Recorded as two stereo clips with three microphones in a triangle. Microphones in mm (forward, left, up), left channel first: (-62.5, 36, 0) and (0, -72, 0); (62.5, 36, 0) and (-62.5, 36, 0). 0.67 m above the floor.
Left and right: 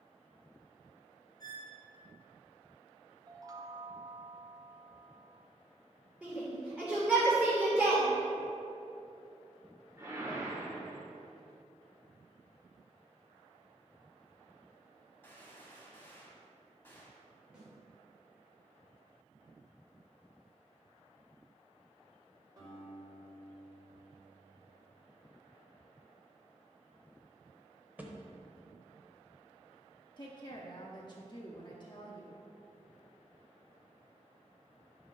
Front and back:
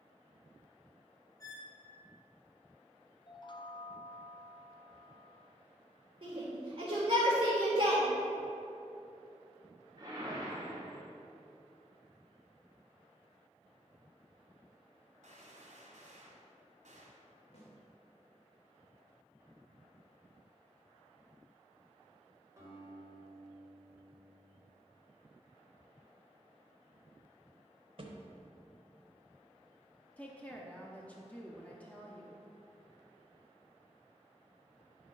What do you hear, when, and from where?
1.4 s a squeak: 60° left, 2.5 m
3.3 s a chime: 20° right, 0.5 m
6.2 s a shout: 145° right, 3 m
10.0 s a whoosh: 125° right, 1.7 m
15.2 s a gunshot: 165° right, 1.6 m
17.5 s a snare drum: 20° left, 3 m
22.6 s a guitar: 115° right, 3 m
28.0 s a thud: 135° right, 1.0 m
30.2 s a woman speaking: 75° left, 0.8 m